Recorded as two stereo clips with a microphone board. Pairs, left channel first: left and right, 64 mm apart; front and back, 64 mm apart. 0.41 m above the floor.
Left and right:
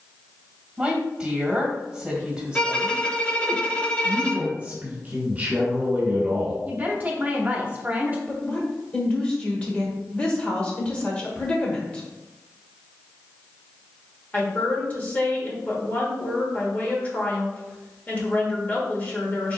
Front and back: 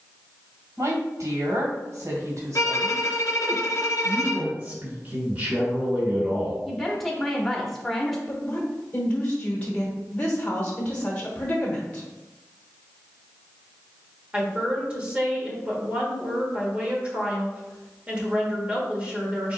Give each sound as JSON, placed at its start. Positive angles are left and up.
{"t": 0.8, "sound": "a woman speaking", "azimuth_deg": -165, "distance_m": 1.9}
{"t": 2.5, "sound": "a violin", "azimuth_deg": 25, "distance_m": 0.6}
{"t": 4.0, "sound": "a man speaking", "azimuth_deg": -135, "distance_m": 1.7}
{"t": 6.7, "sound": "a woman speaking", "azimuth_deg": -80, "distance_m": 0.9}
{"t": 8.3, "sound": "a woman speaking", "azimuth_deg": 50, "distance_m": 1.1}
{"t": 14.3, "sound": "a woman speaking", "azimuth_deg": 125, "distance_m": 1.2}